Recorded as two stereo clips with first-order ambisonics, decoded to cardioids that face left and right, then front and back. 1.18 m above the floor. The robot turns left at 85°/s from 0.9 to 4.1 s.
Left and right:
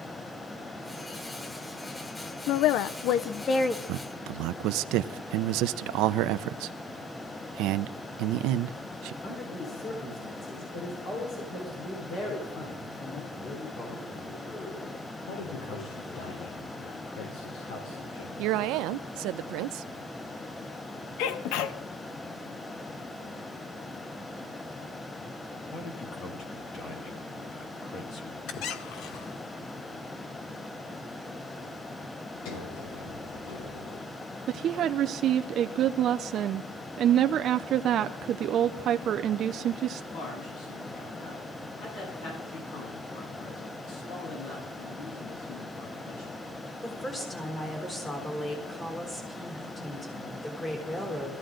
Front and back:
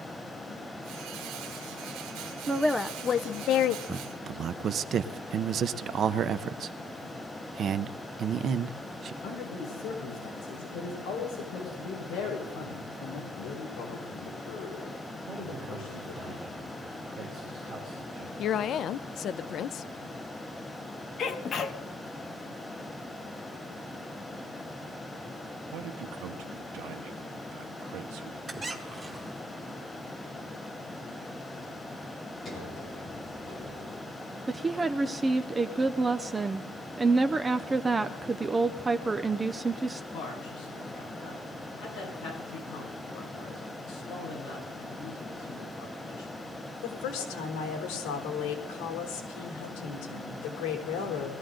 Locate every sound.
2.5 s a woman speaking: 115° left, 0.7 m; by 3.8 s straight ahead, 0.7 m
3.9 s a man speaking: 105° right, 0.6 m; by 9.1 s 120° right, 0.6 m
9.2 s a man speaking: 35° left, 4.5 m
13.3 s a man speaking: 30° left, 4 m
15.3 s a man speaking: 105° left, 3.5 m
18.4 s a woman speaking: 60° right, 0.5 m
21.2 s a sneeze: 65° left, 1.1 m
25.7 s a man speaking: 155° left, 1.7 m
28.5 s a squeak: 105° left, 1.1 m
32.5 s a sliding door: 75° left, 4.5 m
34.5 s a woman speaking: 110° right, 0.5 m
40.1 s a man speaking: 55° left, 9.5 m
46.8 s a woman speaking: 15° left, 4 m